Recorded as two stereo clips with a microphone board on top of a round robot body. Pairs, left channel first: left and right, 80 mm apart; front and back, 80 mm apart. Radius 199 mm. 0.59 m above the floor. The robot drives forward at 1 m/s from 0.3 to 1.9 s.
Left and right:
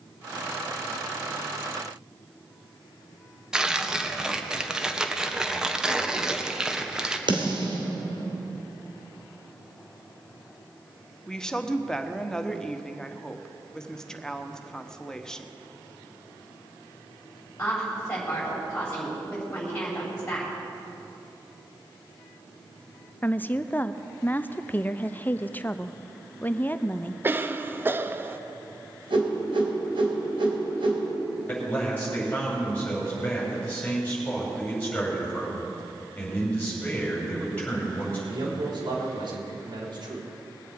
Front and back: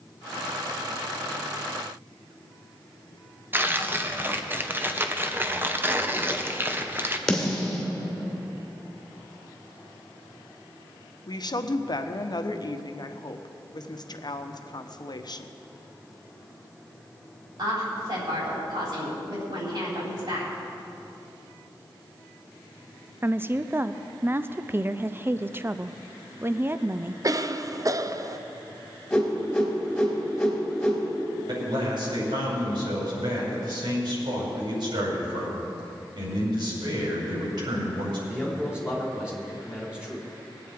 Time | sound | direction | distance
3.5 | tearing paper | 160° right | 1.3 m
7.3 | a snare drum | 85° right | 2.5 m
11.3 | a woman speaking | 10° left | 1.1 m
17.6 | a woman speaking | 160° left | 4 m
23.2 | a woman speaking | 140° left | 0.7 m
27.2 | a cough | 145° right | 0.7 m
29.1 | a whoosh | 85° right | 3 m
31.5 | a man speaking | 160° left | 5.5 m
38.3 | a man speaking | 100° right | 3.5 m